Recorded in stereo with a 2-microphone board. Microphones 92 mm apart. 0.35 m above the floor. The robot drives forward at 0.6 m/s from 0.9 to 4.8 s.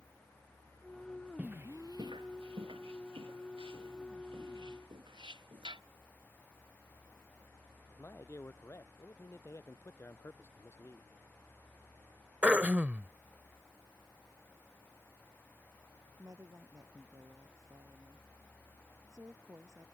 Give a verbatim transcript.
My idea were correct. Anything that they had been put there on purpose to mislead. Mother won't let me go outside. So of course I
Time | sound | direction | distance
1.4 | footsteps | 15° right (ahead or behind) | ?
7.9 | a man speaking | 25° left (ahead or behind) | ?
12.4 | throat clearing | 15° right (ahead or behind) | ?
16.2 | a woman speaking | 35° right (ahead or behind) | ?